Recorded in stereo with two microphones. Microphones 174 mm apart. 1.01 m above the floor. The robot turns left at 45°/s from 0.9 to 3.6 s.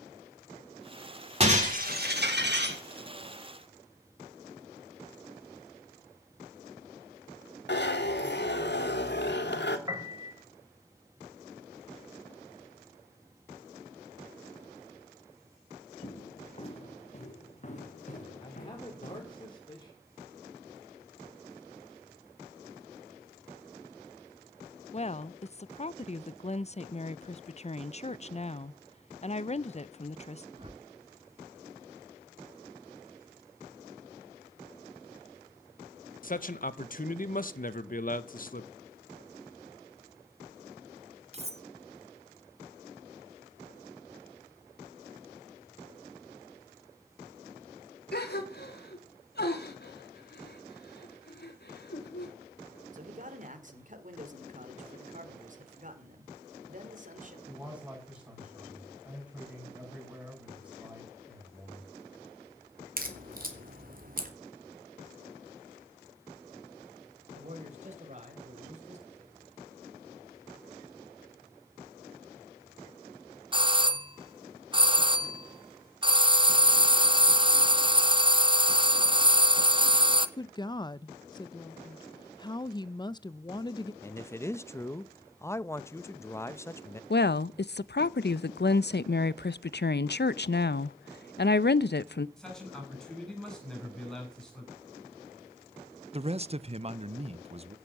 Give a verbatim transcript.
Well, it's the property of the Glen Saint Mary Presbyterian Church now, and I rented it from the trust. Such an opportunity must never be allowed to slip. Good God, said Larkin, how he must have wanted to get... And if it is true, I want you to drive such... Well, it's the property of the Glen Saint Mary Presbyterian Church now, and I rented it from... Such an opportunity must never be allowed to slip. The rest of him underneath was...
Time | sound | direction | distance
1.4 | breaking glass | 35° right | 6.5 m
7.7 | a zipper | 80° left | 2.0 m
9.9 | a piano | 25° right (ahead or behind) | 5.5 m
16.0 | footsteps | 30° left (ahead or behind) | 3.5 m
18.4 | a man speaking | 30° left (ahead or behind) | 3.5 m
24.9 | a woman speaking | 40° left (ahead or behind) | 0.5 m
30.6 | a whoosh | 35° right (ahead or behind) | 0.8 m
36.2 | a man speaking | 50° left (ahead or behind) | 1.1 m
41.3 | cutlery clinking | 40° right (ahead or behind) | 0.6 m
48.1 | a gasp | 70° left (ahead or behind) | 3 m
52.9 | a man speaking | 45° right (ahead or behind) | 3 m
57.5 | a man speaking | 10° right (ahead or behind) | 9 m
63.0 | a crack | 55° right (ahead or behind) | 2.5 m
67.3 | a man speaking | 40° right (ahead or behind) | 5.5 m
73.5 | a doorbell | 30° right (ahead or behind) | 0.9 m
80.4 | a woman speaking | 25° left (ahead or behind) | 0.6 m
84.0 | a man speaking | 15° left (ahead or behind) | 0.7 m
87.1 | a woman speaking | 75° left (ahead or behind) | 0.6 m
92.4 | a man speaking | 5° left (ahead or behind) | 9 m
96.1 | a man speaking | 35° right (ahead or behind) | 0.5 m